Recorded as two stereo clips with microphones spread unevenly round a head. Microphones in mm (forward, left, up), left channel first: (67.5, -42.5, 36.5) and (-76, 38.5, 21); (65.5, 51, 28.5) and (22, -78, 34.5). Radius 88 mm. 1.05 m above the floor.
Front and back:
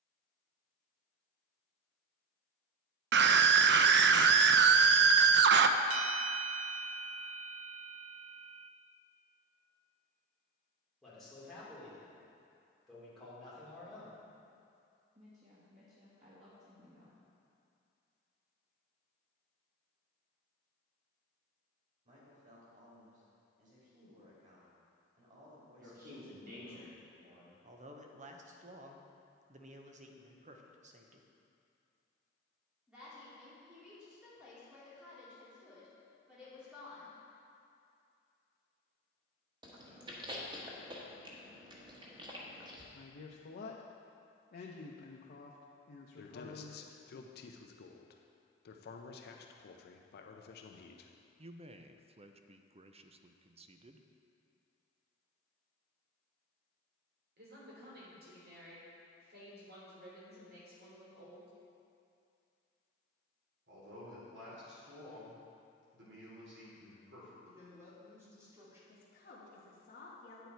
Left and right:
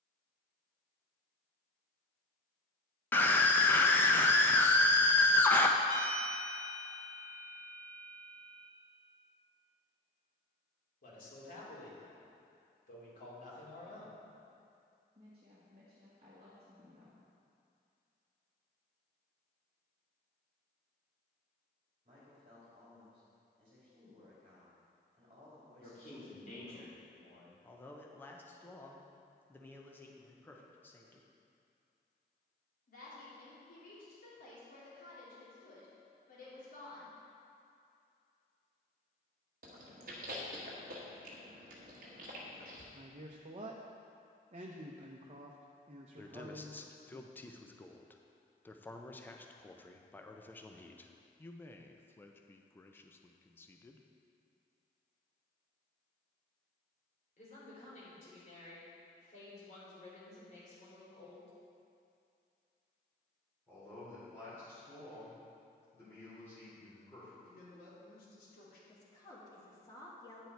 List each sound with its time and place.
3.1 s a scream: 150° left, 0.6 m
5.9 s a bell: 155° left, 0.5 m
11.0 s a man speaking: 60° left, 3 m
15.2 s a woman speaking: 165° right, 1.5 m
22.1 s a man speaking: 165° right, 3 m
25.8 s a man speaking: 115° left, 3 m
27.6 s a man speaking: 140° left, 0.9 m
32.9 s a woman speaking: 65° left, 3.5 m
39.6 s chewing: 145° right, 1.2 m
42.9 s a man speaking: 65° right, 0.7 m
46.2 s a man speaking: 5° right, 0.7 m
51.4 s a man speaking: 135° left, 0.5 m
57.4 s a woman speaking: 120° left, 3 m
63.7 s a man speaking: 150° left, 3.5 m
67.4 s a woman speaking: 75° left, 3 m
68.9 s a woman speaking: 10° left, 1.5 m